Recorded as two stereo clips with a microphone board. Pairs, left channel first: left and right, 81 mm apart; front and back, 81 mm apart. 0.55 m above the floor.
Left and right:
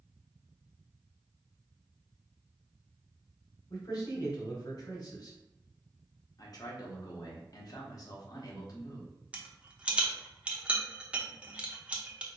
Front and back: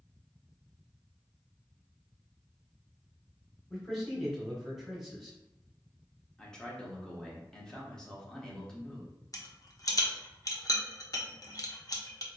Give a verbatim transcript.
We proceeded to look for traces. I tried to look away and found myself unable to move.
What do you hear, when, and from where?
3.7 s a man speaking: 90° left, 1.8 m
6.4 s a man speaking: 80° left, 1.1 m
9.3 s a rattle: 20° right, 0.7 m